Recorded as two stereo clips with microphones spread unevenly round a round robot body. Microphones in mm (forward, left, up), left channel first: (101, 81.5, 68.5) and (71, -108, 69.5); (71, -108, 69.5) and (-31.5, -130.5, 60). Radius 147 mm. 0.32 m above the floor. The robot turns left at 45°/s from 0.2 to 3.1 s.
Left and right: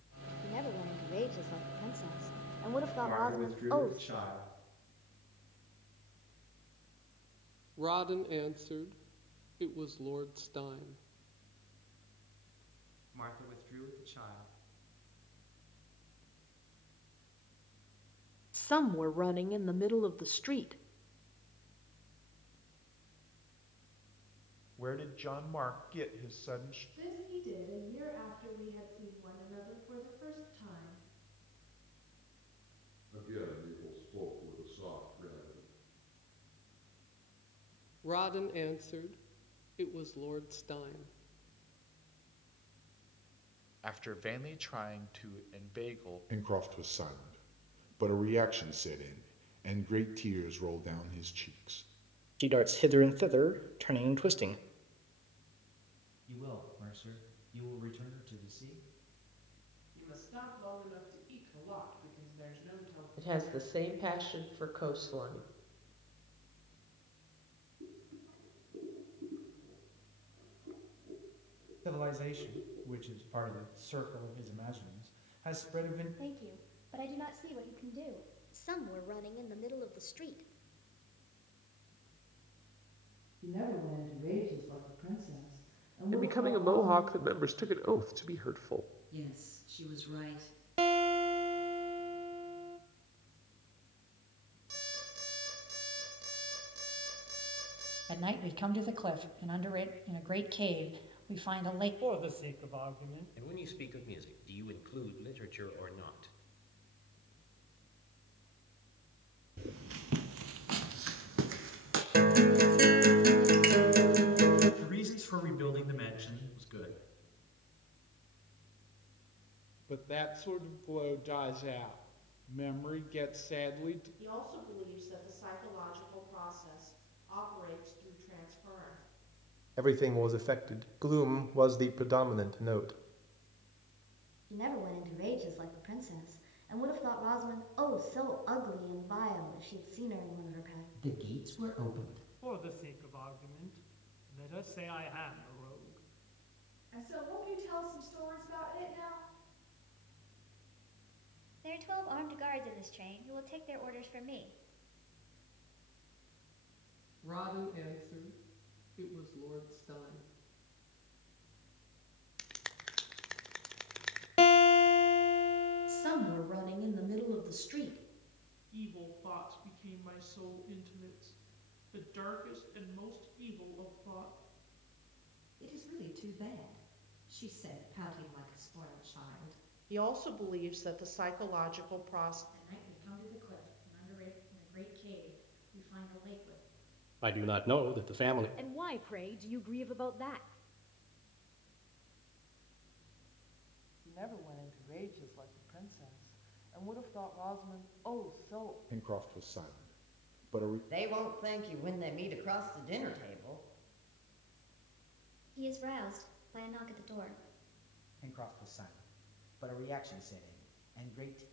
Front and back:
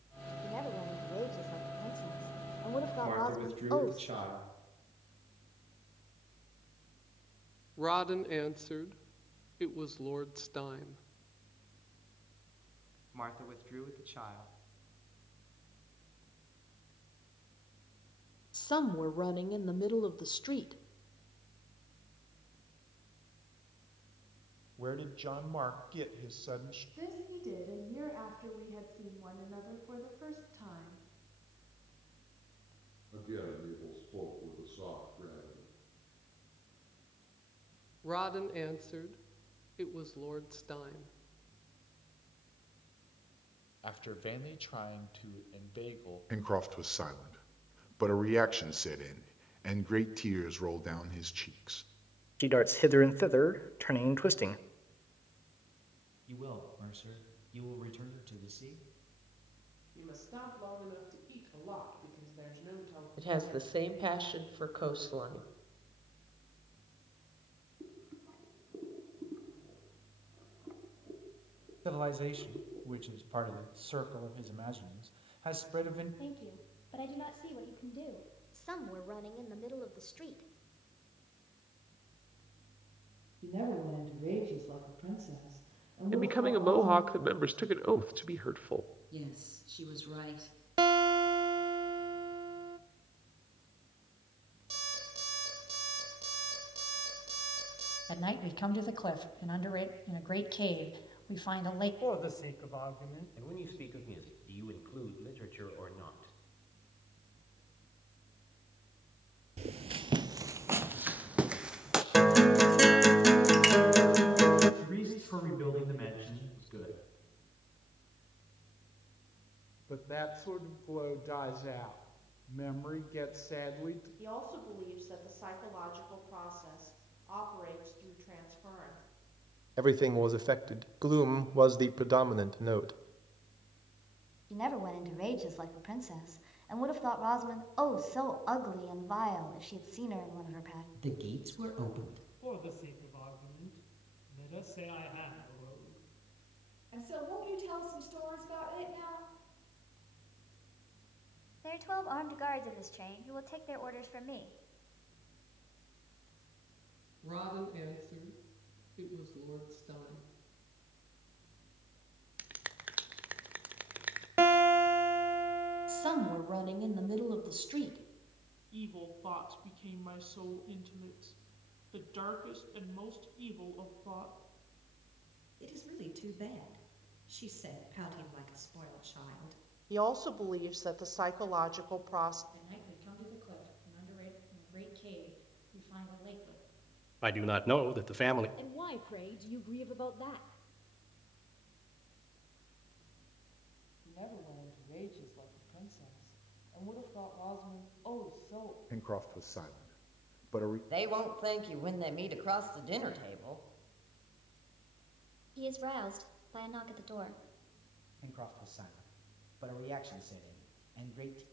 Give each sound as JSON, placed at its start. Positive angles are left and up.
{"t": 0.4, "sound": "a woman speaking", "azimuth_deg": 100, "distance_m": 1.0}
{"t": 3.0, "sound": "a man speaking", "azimuth_deg": -145, "distance_m": 6.5}
{"t": 7.8, "sound": "a woman speaking", "azimuth_deg": -75, "distance_m": 0.9}
{"t": 13.1, "sound": "a man speaking", "azimuth_deg": -95, "distance_m": 3.0}
{"t": 18.5, "sound": "a woman speaking", "azimuth_deg": 5, "distance_m": 1.0}
{"t": 24.8, "sound": "a man speaking", "azimuth_deg": 165, "distance_m": 1.5}
{"t": 27.0, "sound": "a woman speaking", "azimuth_deg": -110, "distance_m": 4.0}
{"t": 33.1, "sound": "a man speaking", "azimuth_deg": -120, "distance_m": 6.5}
{"t": 38.0, "sound": "a woman speaking", "azimuth_deg": 100, "distance_m": 1.0}
{"t": 43.8, "sound": "a man speaking", "azimuth_deg": -15, "distance_m": 1.7}
{"t": 46.3, "sound": "a man speaking", "azimuth_deg": -95, "distance_m": 1.1}
{"t": 52.4, "sound": "a man speaking", "azimuth_deg": -55, "distance_m": 1.1}
{"t": 56.3, "sound": "a man speaking", "azimuth_deg": -165, "distance_m": 3.0}
{"t": 60.0, "sound": "a woman speaking", "azimuth_deg": -110, "distance_m": 9.0}
{"t": 63.2, "sound": "a woman speaking", "azimuth_deg": -165, "distance_m": 2.0}
{"t": 67.8, "sound": "boiling", "azimuth_deg": -100, "distance_m": 4.0}
{"t": 71.8, "sound": "a man speaking", "azimuth_deg": -155, "distance_m": 1.8}
{"t": 76.2, "sound": "a woman speaking", "azimuth_deg": -30, "distance_m": 2.0}
{"t": 78.5, "sound": "a woman speaking", "azimuth_deg": 100, "distance_m": 1.5}
{"t": 83.4, "sound": "a woman speaking", "azimuth_deg": -150, "distance_m": 4.5}
{"t": 86.1, "sound": "a woman speaking", "azimuth_deg": -140, "distance_m": 0.9}
{"t": 89.1, "sound": "a woman speaking", "azimuth_deg": -125, "distance_m": 5.5}
{"t": 90.8, "sound": "a guitar", "azimuth_deg": -150, "distance_m": 0.7}
{"t": 94.7, "sound": "an alarm clock", "azimuth_deg": -145, "distance_m": 7.5}
{"t": 98.1, "sound": "a man speaking", "azimuth_deg": -35, "distance_m": 2.5}
{"t": 102.0, "sound": "a woman speaking", "azimuth_deg": -40, "distance_m": 2.5}
{"t": 103.4, "sound": "a man speaking", "azimuth_deg": 85, "distance_m": 2.5}
{"t": 109.6, "sound": "footsteps", "azimuth_deg": -160, "distance_m": 0.5}
{"t": 112.1, "sound": "a guitar", "azimuth_deg": -85, "distance_m": 1.4}
{"t": 114.8, "sound": "a man speaking", "azimuth_deg": 90, "distance_m": 4.5}
{"t": 119.9, "sound": "a woman speaking", "azimuth_deg": 65, "distance_m": 1.5}
{"t": 124.2, "sound": "a woman speaking", "azimuth_deg": -100, "distance_m": 8.0}
{"t": 129.8, "sound": "a man speaking", "azimuth_deg": -160, "distance_m": 1.1}
{"t": 134.5, "sound": "a woman speaking", "azimuth_deg": -85, "distance_m": 3.5}
{"t": 140.9, "sound": "a man speaking", "azimuth_deg": -165, "distance_m": 3.5}
{"t": 142.4, "sound": "a woman speaking", "azimuth_deg": 0, "distance_m": 4.0}
{"t": 146.9, "sound": "a woman speaking", "azimuth_deg": -135, "distance_m": 7.5}
{"t": 151.6, "sound": "a woman speaking", "azimuth_deg": -55, "distance_m": 2.5}
{"t": 157.2, "sound": "a woman speaking", "azimuth_deg": 170, "distance_m": 3.5}
{"t": 162.4, "sound": "a finger snap", "azimuth_deg": 160, "distance_m": 0.9}
{"t": 164.4, "sound": "a guitar", "azimuth_deg": 130, "distance_m": 1.1}
{"t": 165.9, "sound": "a woman speaking", "azimuth_deg": -140, "distance_m": 3.0}
{"t": 168.7, "sound": "a woman speaking", "azimuth_deg": -140, "distance_m": 3.0}
{"t": 175.6, "sound": "a woman speaking", "azimuth_deg": -170, "distance_m": 4.5}
{"t": 179.9, "sound": "a woman speaking", "azimuth_deg": -130, "distance_m": 1.5}
{"t": 182.5, "sound": "a man speaking", "azimuth_deg": -130, "distance_m": 7.5}
{"t": 187.2, "sound": "a man speaking", "azimuth_deg": -85, "distance_m": 1.3}
{"t": 188.6, "sound": "a woman speaking", "azimuth_deg": 0, "distance_m": 1.1}
{"t": 194.1, "sound": "a woman speaking", "azimuth_deg": 0, "distance_m": 3.0}
{"t": 198.9, "sound": "a man speaking", "azimuth_deg": -50, "distance_m": 1.1}
{"t": 200.9, "sound": "a woman speaking", "azimuth_deg": -150, "distance_m": 1.8}
{"t": 205.6, "sound": "a woman speaking", "azimuth_deg": -145, "distance_m": 2.5}
{"t": 208.2, "sound": "a man speaking", "azimuth_deg": 150, "distance_m": 2.5}